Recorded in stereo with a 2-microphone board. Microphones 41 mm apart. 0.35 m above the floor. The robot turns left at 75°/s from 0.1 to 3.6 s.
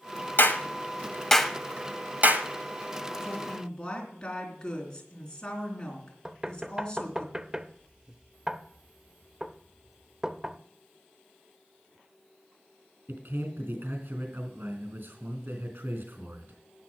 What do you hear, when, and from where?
0.4 s a clap: 60° left (ahead or behind), 1.2 m; by 2.5 s 55° right (ahead or behind), 1.2 m
3.2 s a woman speaking: 10° right (ahead or behind), 3.5 m; by 7.2 s 15° left (ahead or behind), 3.5 m
6.2 s knocking: 20° right (ahead or behind), 0.5 m
13.1 s a man speaking: 65° right (ahead or behind), 4 m